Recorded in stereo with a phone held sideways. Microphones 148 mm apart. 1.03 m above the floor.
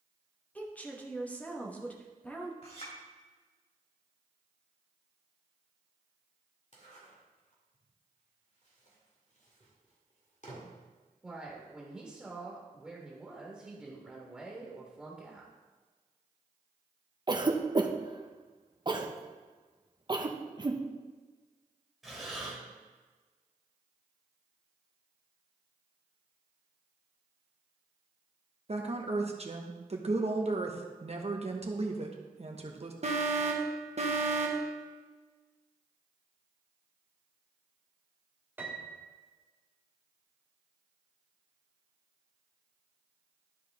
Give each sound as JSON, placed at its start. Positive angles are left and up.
{"t": 0.6, "sound": "a woman speaking", "side_deg": 10, "distance_m": 1.2}
{"t": 2.6, "sound": "a clink", "side_deg": 50, "distance_m": 3.0}
{"t": 6.7, "sound": "a zipper", "side_deg": 50, "distance_m": 2.0}
{"t": 11.2, "sound": "a woman speaking", "side_deg": -5, "distance_m": 1.5}
{"t": 17.3, "sound": "a cough", "side_deg": -30, "distance_m": 0.9}
{"t": 22.0, "sound": "breathing", "side_deg": 0, "distance_m": 2.5}
{"t": 28.7, "sound": "a woman speaking", "side_deg": -45, "distance_m": 1.1}
{"t": 33.0, "sound": "an alarm", "side_deg": -45, "distance_m": 1.5}
{"t": 38.6, "sound": "a piano", "side_deg": -15, "distance_m": 1.4}